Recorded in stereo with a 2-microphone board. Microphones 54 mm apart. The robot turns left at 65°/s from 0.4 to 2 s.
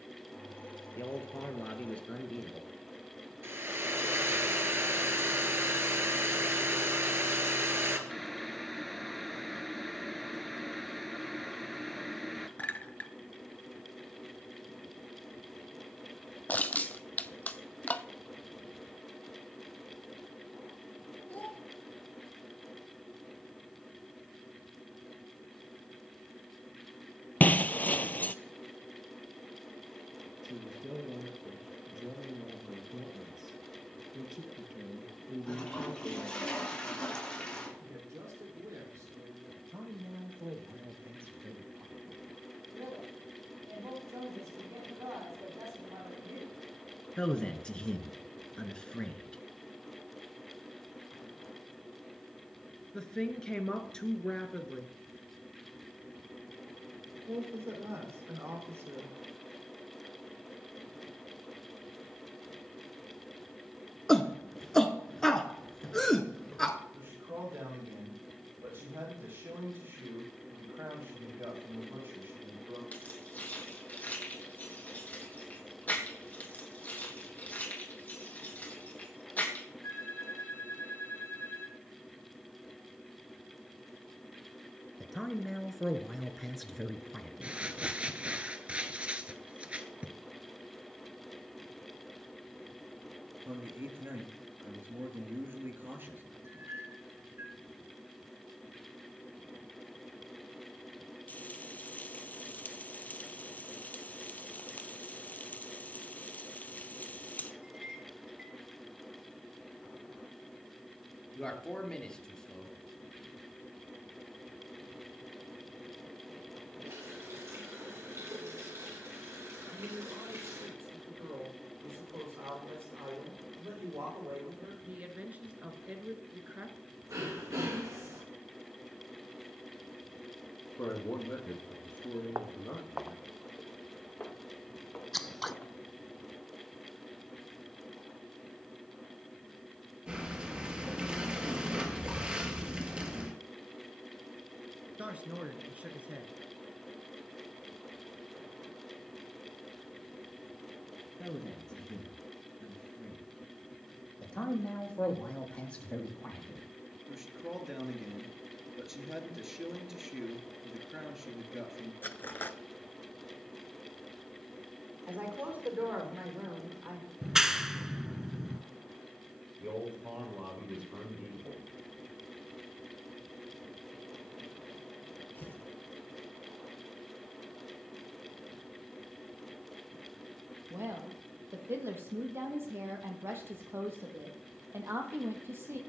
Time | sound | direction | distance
0.9 | a man speaking | 100° left | 1.9 m
3.4 | a hair dryer | 50° right (ahead or behind) | 1.9 m
8.1 | boiling | centre (ahead or behind) | 0.8 m
12.6 | a clink | 30° left (ahead or behind) | 0.9 m
16.5 | crushing | 30° left (ahead or behind) | 0.7 m
21.3 | a child speaking | 30° left (ahead or behind) | 1.7 m
27.4 | breaking glass | 35° left (ahead or behind) | 0.6 m
30.4 | a man speaking | 10° right (ahead or behind) | 2 m
35.5 | a toilet flushing | 20° left (ahead or behind) | 5.5 m
37.8 | a man speaking | 70° right (ahead or behind) | 4.5 m
39.6 | a man speaking | 50° right (ahead or behind) | 2.5 m
42.7 | a woman speaking | 80° right | 9.5 m
47.2 | a man speaking | 20° left (ahead or behind) | 1.5 m
52.9 | a woman speaking | 15° left (ahead or behind) | 1.7 m
57.3 | a woman speaking | 55° right (ahead or behind) | 5 m
64.1 | a shout | 10° left (ahead or behind) | 1.1 m
66.9 | a man speaking | 60° right (ahead or behind) | 10 m
72.9 | keys jangling | 35° left (ahead or behind) | 3 m
79.8 | a phone ringing | 55° left (ahead or behind) | 8 m
85.0 | a man speaking | centre (ahead or behind) | 1.3 m
87.4 | crumpling | 25° right (ahead or behind) | 1.0 m
93.5 | a man speaking | 45° right (ahead or behind) | 2.5 m
96.4 | a clink | 55° right (ahead or behind) | 5 m
101.3 | frying | 35° left (ahead or behind) | 0.9 m
107.6 | a clink | 25° right (ahead or behind) | 5.5 m
111.3 | a man speaking | 15° left (ahead or behind) | 2.5 m
116.8 | a running tap | 65° right (ahead or behind) | 9 m
119.7 | a man speaking | 60° right (ahead or behind) | 8.5 m
124.8 | a woman speaking | 30° right (ahead or behind) | 1.6 m
127.1 | throat clearing | 85° right | 9.5 m
130.8 | a man speaking | 45° left (ahead or behind) | 2.5 m
132.3 | footsteps | 75° right (ahead or behind) | 0.6 m
135.1 | scissors | 5° left (ahead or behind) | 0.7 m
140.1 | breathing | 20° right (ahead or behind) | 2.5 m
145.0 | a man speaking | 30° right (ahead or behind) | 1.4 m
151.2 | a man speaking | 10° left (ahead or behind) | 2 m
154.2 | a man speaking | 25° left (ahead or behind) | 3.5 m
157.1 | a man speaking | 5° right (ahead or behind) | 2 m
162.0 | cutlery clinking | 40° left (ahead or behind) | 0.8 m
165.1 | a woman speaking | 35° right (ahead or behind) | 7 m
167.2 | a clap | 10° right (ahead or behind) | 0.9 m
169.6 | a man speaking | 20° right (ahead or behind) | 6 m
175.3 | tearing paper | 40° left (ahead or behind) | 2.0 m
180.7 | a woman speaking | 50° right (ahead or behind) | 3 m